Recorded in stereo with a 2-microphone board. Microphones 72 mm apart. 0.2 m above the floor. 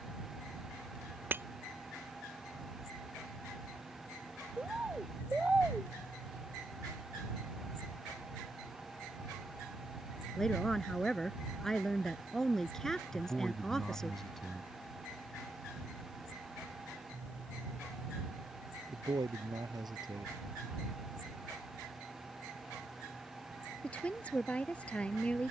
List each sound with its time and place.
1.3 s breaking glass: 30° right (ahead or behind)
4.6 s a bird: 15° right (ahead or behind)
10.4 s a woman speaking: 10° left (ahead or behind)
13.1 s a man speaking: 5° left (ahead or behind)
18.9 s a man speaking: 75° right (ahead or behind)
23.8 s a woman speaking: 20° left (ahead or behind)